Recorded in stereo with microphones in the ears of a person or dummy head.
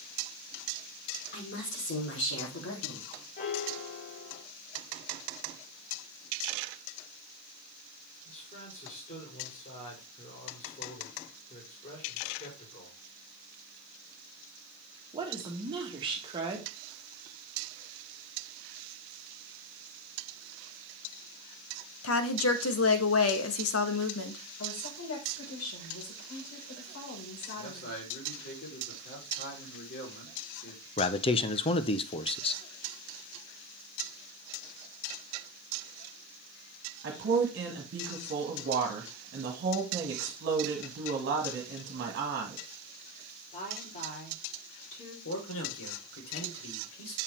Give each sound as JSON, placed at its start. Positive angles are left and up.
{"t": 1.3, "sound": "a woman speaking", "side_deg": 60, "distance_m": 4.0}
{"t": 3.4, "sound": "a piano", "side_deg": 45, "distance_m": 0.8}
{"t": 8.2, "sound": "a man speaking", "side_deg": 45, "distance_m": 3.0}
{"t": 15.1, "sound": "a woman speaking", "side_deg": -30, "distance_m": 1.5}
{"t": 22.0, "sound": "a woman speaking", "side_deg": 70, "distance_m": 1.2}
{"t": 24.6, "sound": "a woman speaking", "side_deg": 85, "distance_m": 4.5}
{"t": 27.6, "sound": "a man speaking", "side_deg": 60, "distance_m": 3.5}
{"t": 31.0, "sound": "a man speaking", "side_deg": 30, "distance_m": 0.7}
{"t": 37.0, "sound": "a woman speaking", "side_deg": -55, "distance_m": 1.6}
{"t": 43.5, "sound": "a woman speaking", "side_deg": 45, "distance_m": 3.0}
{"t": 45.2, "sound": "a man speaking", "side_deg": 75, "distance_m": 4.0}